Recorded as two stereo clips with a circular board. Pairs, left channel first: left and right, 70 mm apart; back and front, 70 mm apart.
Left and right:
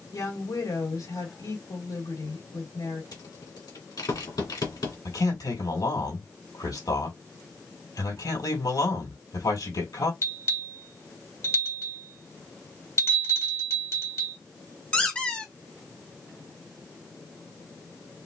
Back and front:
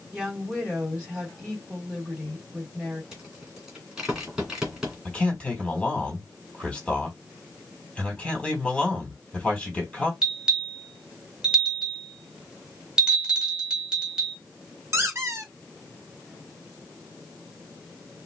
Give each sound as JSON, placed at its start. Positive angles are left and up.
{"t": 0.1, "sound": "a woman speaking", "azimuth_deg": 85, "distance_m": 3.5}
{"t": 3.1, "sound": "a rattle", "azimuth_deg": 80, "distance_m": 2.5}
{"t": 5.0, "sound": "a man speaking", "azimuth_deg": 105, "distance_m": 3.5}
{"t": 10.2, "sound": "a bell", "azimuth_deg": 70, "distance_m": 2.0}
{"t": 14.9, "sound": "a squeak", "azimuth_deg": 25, "distance_m": 0.9}